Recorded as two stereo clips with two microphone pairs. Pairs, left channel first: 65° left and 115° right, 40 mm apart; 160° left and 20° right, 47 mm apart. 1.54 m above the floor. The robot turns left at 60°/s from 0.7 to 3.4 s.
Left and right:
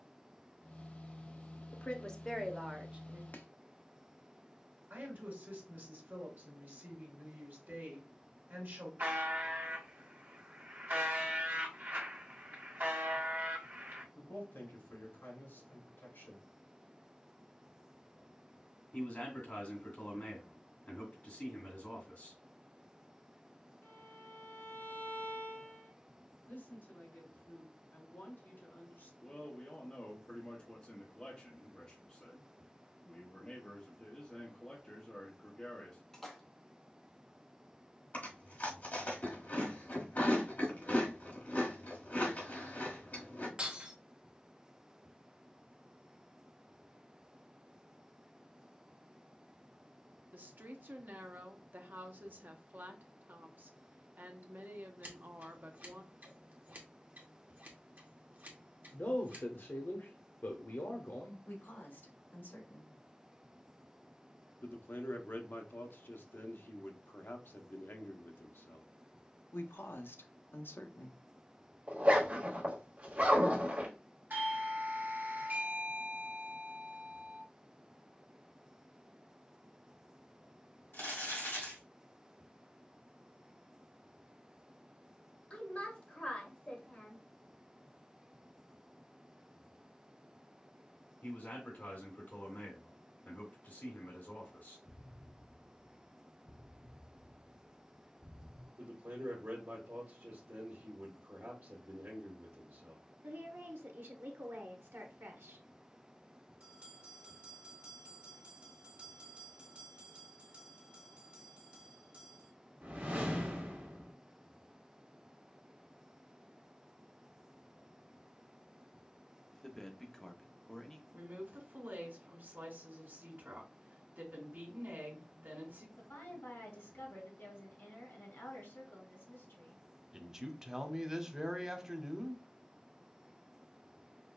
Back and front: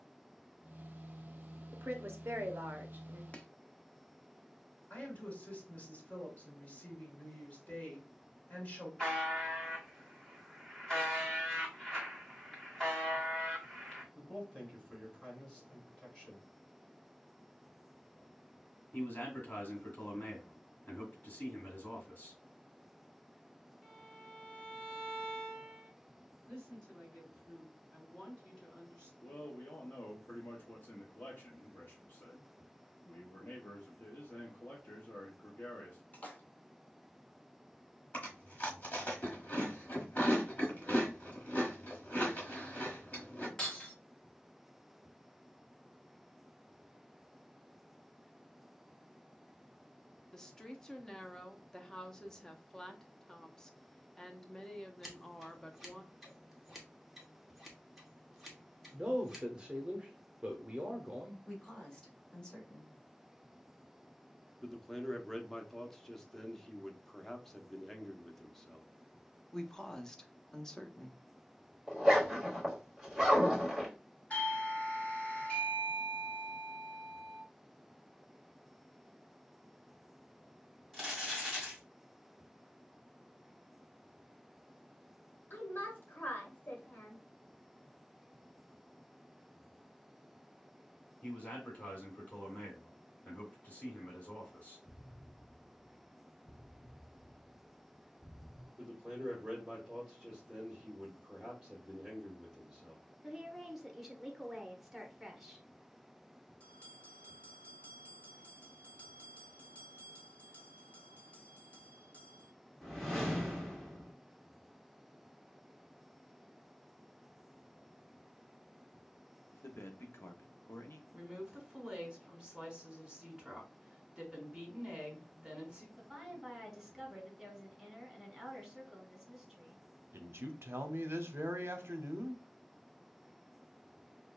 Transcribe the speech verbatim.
The print was very large. I am to assist Missus Phillips in receiving New Year's Day and shall... We both thank you for your kindness and protection. He was advertising for Tolomeo and hoped to see him at his office. Listen till I get through. I want you to understand. Well, we all know pretty much what's in the collection, Gresham said. We were neighbors of his, and collectors are gregarious. The streets are narrow, the houses have flat tops, and many of them are but one. No, said the sailors, but we are going. We paused, uncertain. Could the planter have read my thoughts just then, he would perhaps have been angry with himself. We paused, uncertain. I must cry, said Anne. He was advertising for Tolomeo and hoped to see him at his office. Could the planter have read my thoughts just then, he would perhaps have been angry with himself. So he arranged that you should leak away and start fresh. If the bed be carpet or any... Remove the fillets from slices of sea trout. Dip in beaten egg, then in sea... But by and by I discovered that there was an inner and an outer circle in this mystery. Didn't you tell me this very afternoon?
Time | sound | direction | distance
1.7 | a woman speaking | 15° left | 0.7 m
3.3 | chopping | 100° left | 0.5 m
4.9 | a woman speaking | 150° right | 1.6 m
9.0 | a buzzer | 130° right | 1.5 m
14.2 | a man speaking | 85° left | 3 m
18.9 | a man speaking | 105° left | 1.7 m
23.8 | a violin | 85° left | 3 m
26.4 | a woman speaking | 90° left | 2.5 m
29.2 | a man speaking | 125° left | 0.8 m
36.1 | a splash | 140° left | 0.8 m
38.1 | chewing | 105° left | 1.4 m
43.6 | breaking glass | 145° right | 1.4 m
50.3 | a woman speaking | 125° right | 0.6 m
55.0 | scissors | 110° right | 0.9 m
58.9 | a man speaking | 45° left | 0.6 m
61.5 | a woman speaking | 85° left | 1.5 m
64.6 | a man speaking | 80° left | 0.7 m
69.5 | a woman speaking | 85° left | 0.5 m
71.9 | a zipper | 105° right | 1.5 m
74.3 | a doorbell | 140° right | 1.9 m
80.9 | crumpling | 75° left | 2.5 m
85.5 | a woman speaking | 120° left | 1.5 m
91.2 | a man speaking | 105° left | 1.8 m
94.9 | an explosion | 130° right | 1.7 m
98.8 | a man speaking | 110° right | 1.1 m
103.2 | a woman speaking | 105° right | 0.9 m
106.6 | a bell | 160° right | 1.8 m
112.8 | a whoosh | 120° right | 1.4 m
119.5 | a man speaking | 140° left | 0.6 m
121.1 | a woman speaking | 90° right | 1.5 m
126.0 | a woman speaking | 65° left | 2 m
130.1 | a man speaking | 35° right | 0.6 m